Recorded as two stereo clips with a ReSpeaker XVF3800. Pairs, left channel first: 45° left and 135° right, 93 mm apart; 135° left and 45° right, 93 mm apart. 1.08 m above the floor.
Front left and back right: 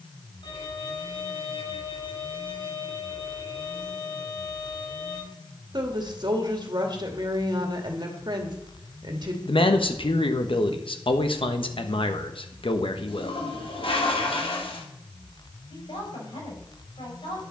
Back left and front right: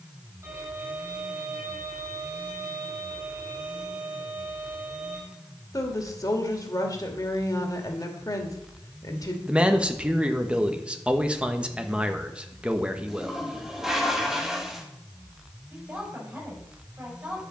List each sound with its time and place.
0.4 s a violin: 20° left, 5.5 m
5.7 s a woman speaking: 175° right, 2 m
9.4 s a man speaking: 35° left, 1.2 m
13.1 s a toilet flushing: 40° left, 1.8 m
15.7 s a woman speaking: 25° left, 7 m